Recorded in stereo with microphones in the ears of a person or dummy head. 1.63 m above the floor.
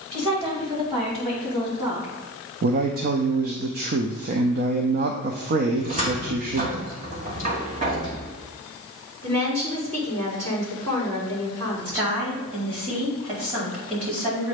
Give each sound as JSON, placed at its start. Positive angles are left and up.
{"t": 0.1, "sound": "a woman speaking", "side_deg": -35, "distance_m": 2.5}
{"t": 2.6, "sound": "a man speaking", "side_deg": -45, "distance_m": 0.5}
{"t": 5.7, "sound": "a cupboard door", "side_deg": -40, "distance_m": 1.1}
{"t": 9.2, "sound": "a woman speaking", "side_deg": -55, "distance_m": 3.5}
{"t": 11.8, "sound": "a woman speaking", "side_deg": -35, "distance_m": 3.5}